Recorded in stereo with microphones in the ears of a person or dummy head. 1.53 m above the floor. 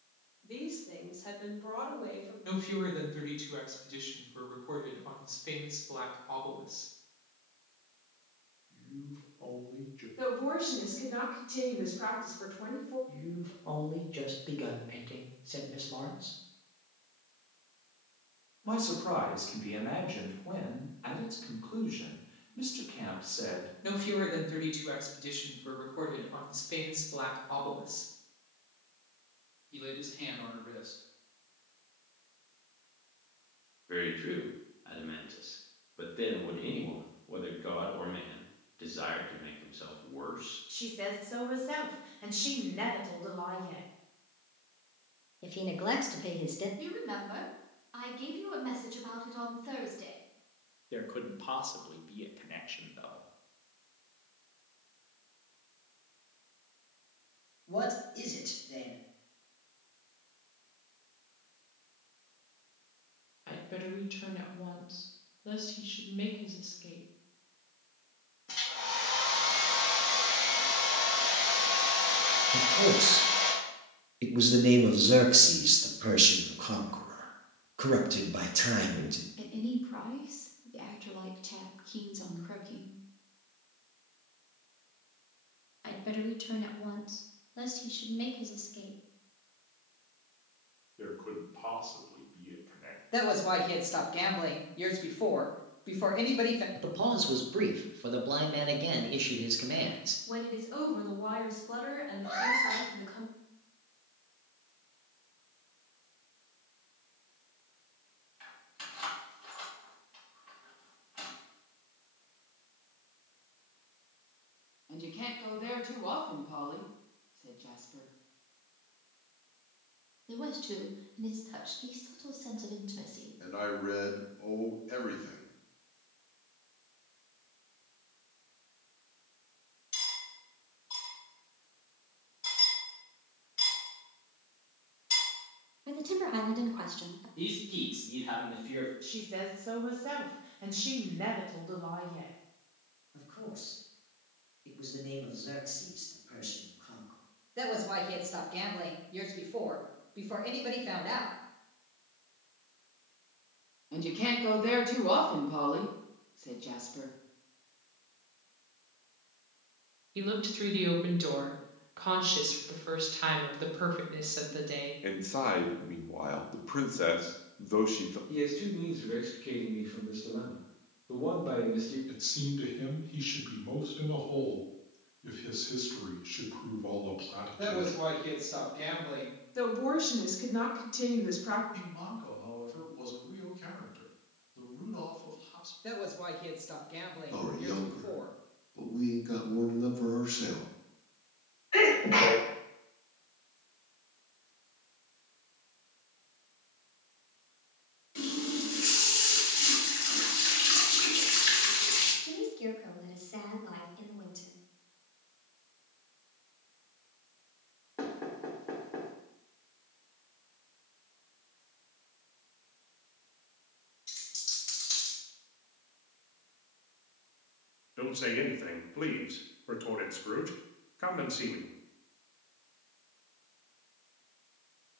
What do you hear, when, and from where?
0.4 s a woman speaking: 40° left (ahead or behind), 1.7 m; by 2.3 s 20° left (ahead or behind), 2.5 m
2.4 s a woman speaking: 65° left (ahead or behind), 1.3 m
8.7 s a man speaking: 55° left (ahead or behind), 1.3 m
10.2 s a woman speaking: 25° left (ahead or behind), 1.2 m
13.1 s a man speaking: 15° left (ahead or behind), 1.0 m
18.6 s a man speaking: 45° left (ahead or behind), 2.0 m
23.8 s a woman speaking: 85° left, 1.0 m
29.7 s a man speaking: 40° left (ahead or behind), 1.7 m
33.9 s a man speaking: 15° left (ahead or behind), 0.7 m
40.7 s a woman speaking: 5° left (ahead or behind), 0.8 m
45.4 s a woman speaking: 25° left (ahead or behind), 0.5 m
46.8 s a woman speaking: 5° right (ahead or behind), 1.1 m
50.9 s a man speaking: 35° left (ahead or behind), 0.6 m
57.7 s a man speaking: 55° left (ahead or behind), 1.5 m
63.5 s a woman speaking: 45° left (ahead or behind), 0.9 m
68.5 s a hair dryer: 60° left (ahead or behind), 0.9 m
72.5 s a man speaking: 40° right (ahead or behind), 0.6 m
79.4 s a woman speaking: 75° left (ahead or behind), 1.0 m
85.8 s a woman speaking: 75° left (ahead or behind), 1.0 m
91.0 s a man speaking: 10° left (ahead or behind), 1.1 m
93.1 s a woman speaking: 25° left (ahead or behind), 0.6 m
96.8 s a man speaking: 60° right (ahead or behind), 0.6 m
100.3 s a woman speaking: 60° left (ahead or behind), 1.4 m
102.2 s a cat meowing: 5° right (ahead or behind), 1.7 m
108.4 s keys jangling: centre (ahead or behind), 1.4 m
114.9 s a woman speaking: 40° left (ahead or behind), 1.1 m
120.3 s a woman speaking: 5° right (ahead or behind), 1.1 m
123.4 s a man speaking: 45° left (ahead or behind), 0.7 m
129.9 s cutlery clinking: 60° left (ahead or behind), 1.3 m
135.9 s a woman speaking: 25° right (ahead or behind), 0.5 m
137.4 s a man speaking: 55° left (ahead or behind), 1.6 m
139.0 s a woman speaking: 25° right (ahead or behind), 0.6 m
143.1 s a man speaking: 60° left (ahead or behind), 1.4 m
147.6 s a woman speaking: 5° right (ahead or behind), 1.3 m
153.9 s a woman speaking: 40° left (ahead or behind), 1.1 m
160.2 s a woman speaking: 50° right (ahead or behind), 0.6 m
165.0 s a man speaking: 50° left (ahead or behind), 0.5 m
168.3 s a man speaking: 5° left (ahead or behind), 0.9 m
172.1 s a man speaking: 75° left (ahead or behind), 1.3 m
177.6 s a woman speaking: 10° left (ahead or behind), 1.5 m
179.6 s a woman speaking: 70° left (ahead or behind), 1.1 m
181.7 s a man speaking: 80° left, 1.4 m
185.8 s a woman speaking: 15° left (ahead or behind), 0.5 m
187.3 s a man speaking: 70° left (ahead or behind), 1.1 m
191.7 s a sneeze: 30° left (ahead or behind), 1.7 m
198.2 s a running tap: 50° left (ahead or behind), 1.3 m
202.2 s a woman speaking: 55° left (ahead or behind), 1.2 m
208.0 s knocking: 15° left (ahead or behind), 0.7 m
214.1 s a dropped coin: 60° left (ahead or behind), 1.5 m
218.0 s a man speaking: 65° left (ahead or behind), 0.8 m